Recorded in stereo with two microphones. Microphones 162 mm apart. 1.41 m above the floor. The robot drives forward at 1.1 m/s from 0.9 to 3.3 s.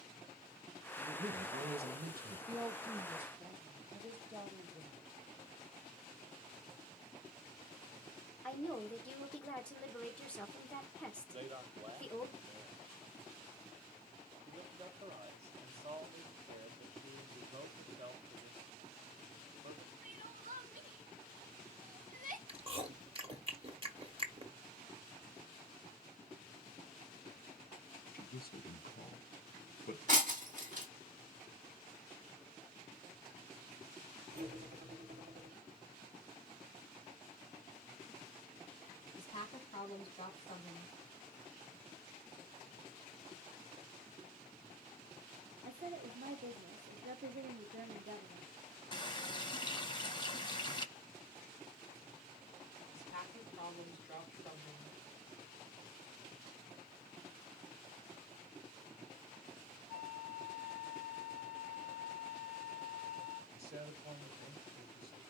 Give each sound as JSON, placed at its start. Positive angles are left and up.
{"t": 1.0, "sound": "a man speaking", "side_deg": -40, "distance_m": 1.3}
{"t": 2.5, "sound": "a woman speaking", "side_deg": -25, "distance_m": 0.6}
{"t": 8.4, "sound": "a woman speaking", "side_deg": 5, "distance_m": 1.1}
{"t": 11.3, "sound": "a man speaking", "side_deg": -35, "distance_m": 0.7}
{"t": 14.5, "sound": "a man speaking", "side_deg": -35, "distance_m": 1.2}
{"t": 20.0, "sound": "crying", "side_deg": -55, "distance_m": 0.7}
{"t": 22.5, "sound": "chewing", "side_deg": -35, "distance_m": 1.1}
{"t": 28.1, "sound": "a man speaking", "side_deg": 65, "distance_m": 0.7}
{"t": 30.1, "sound": "breaking glass", "side_deg": -50, "distance_m": 1.9}
{"t": 34.3, "sound": "cutlery clinking", "side_deg": -65, "distance_m": 1.5}
{"t": 39.2, "sound": "a woman speaking", "side_deg": 35, "distance_m": 3.0}
{"t": 45.6, "sound": "a woman speaking", "side_deg": -70, "distance_m": 0.6}
{"t": 48.9, "sound": "a running tap", "side_deg": 30, "distance_m": 0.6}
{"t": 52.9, "sound": "a woman speaking", "side_deg": -5, "distance_m": 4.0}
{"t": 59.9, "sound": "a flute", "side_deg": 0, "distance_m": 1.6}
{"t": 63.5, "sound": "a man speaking", "side_deg": -65, "distance_m": 2.0}